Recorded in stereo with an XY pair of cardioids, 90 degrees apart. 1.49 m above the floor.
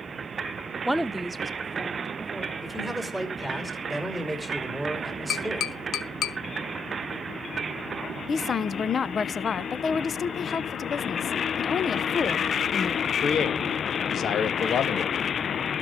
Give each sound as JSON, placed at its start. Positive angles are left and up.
{"t": 0.8, "sound": "a woman speaking", "azimuth_deg": -15, "distance_m": 0.6}
{"t": 2.6, "sound": "a man speaking", "azimuth_deg": -10, "distance_m": 3.0}
{"t": 5.3, "sound": "tapping", "azimuth_deg": 65, "distance_m": 1.2}
{"t": 8.3, "sound": "a woman speaking", "azimuth_deg": 45, "distance_m": 0.8}
{"t": 13.1, "sound": "a man speaking", "azimuth_deg": 65, "distance_m": 1.7}